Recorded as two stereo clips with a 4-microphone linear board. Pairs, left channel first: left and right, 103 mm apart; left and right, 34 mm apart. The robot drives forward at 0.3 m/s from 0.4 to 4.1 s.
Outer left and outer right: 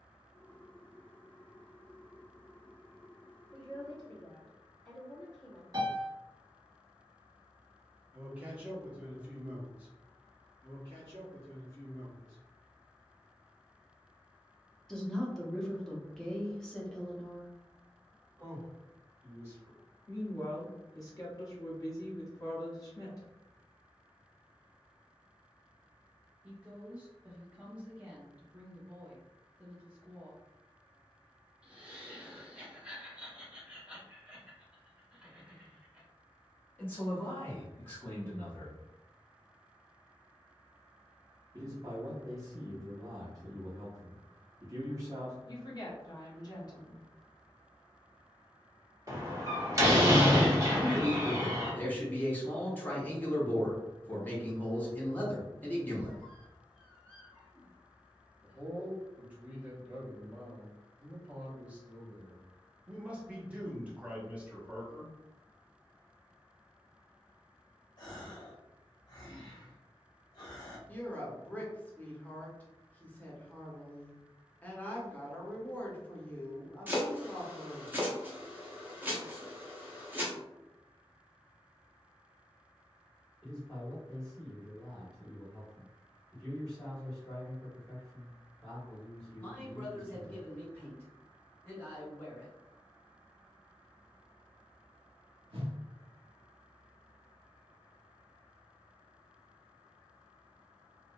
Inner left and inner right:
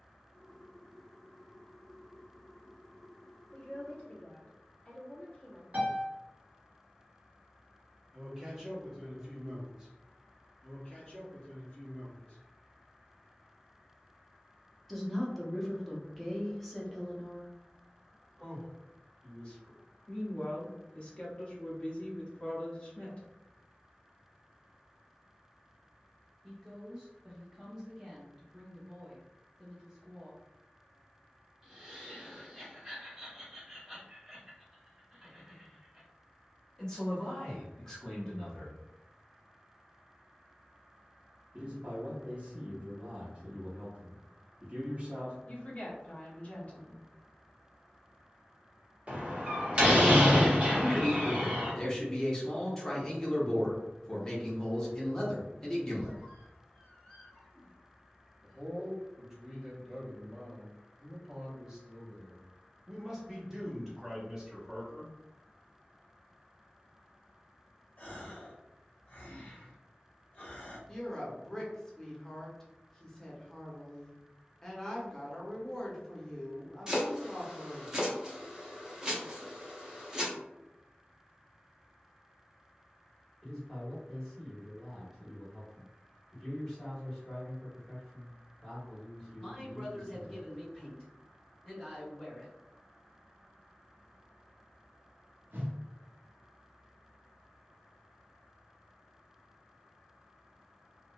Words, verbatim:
We drove into the yard, and a woman came up. I will catch up with her in a few moments. I will catch up with her in a few moments. Does not the river look gay? Said Eleanor. Oh, he whispered. Meanwhile, his captors were busy with Father De Smet. He goes, but he comes again to bring the boy, the little squaw. And so have I, exclaimed another. It is by what they see of your lives that you will help them. If you yourself... You forget I am a gentleman. Underneath the rim, there should be a small triangular bore for making holes in leather and in gimlet. The hole which we had dug in the bottom in the pond was still there. We must be doomed, cried Mister Parker. You're a brick, sweetheart, he said heartily, and I've got a reward for you, a peace offering. It is by what they see of your lives that you will help them. If you yourselves are striving for perfection, God will use you. My brothers have given me paint, and I wear it.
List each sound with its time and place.
3.5 s a woman speaking: 35° left (ahead or behind), 1.4 m; by 5.6 s 30° left (ahead or behind), 1.5 m
5.7 s a piano: 40° right (ahead or behind), 1.1 m
8.1 s a man speaking: 15° right (ahead or behind), 0.8 m
10.6 s a man speaking: 25° left (ahead or behind), 1.3 m
14.9 s a woman speaking: 5° left (ahead or behind), 0.6 m
18.4 s a man speaking: 25° left (ahead or behind), 1.5 m
20.1 s a woman speaking: 35° left (ahead or behind), 0.9 m
26.4 s a woman speaking: 15° right (ahead or behind), 1.0 m
31.6 s laughter: 10° right (ahead or behind), 1.0 m
36.8 s a man speaking: 20° left (ahead or behind), 1.2 m
41.5 s a man speaking: 35° right (ahead or behind), 0.7 m
45.5 s a woman speaking: 40° left (ahead or behind), 0.9 m
49.1 s a door slam: 35° right (ahead or behind), 1.0 m
50.7 s a man speaking: 20° left (ahead or behind), 0.6 m
55.9 s a squeak: 10° left (ahead or behind), 1.5 m
58.4 s a man speaking: 15° right (ahead or behind), 0.9 m
62.9 s a man speaking: 10° right (ahead or behind), 0.9 m
68.0 s a gasp: 45° left (ahead or behind), 0.7 m
70.9 s a woman speaking: 15° left (ahead or behind), 0.7 m
76.9 s chopping: 20° right (ahead or behind), 0.7 m
83.4 s a man speaking: 5° left (ahead or behind), 1.8 m
89.4 s a man speaking: 20° left (ahead or behind), 1.5 m
95.5 s a whoosh: 60° right (ahead or behind), 0.7 m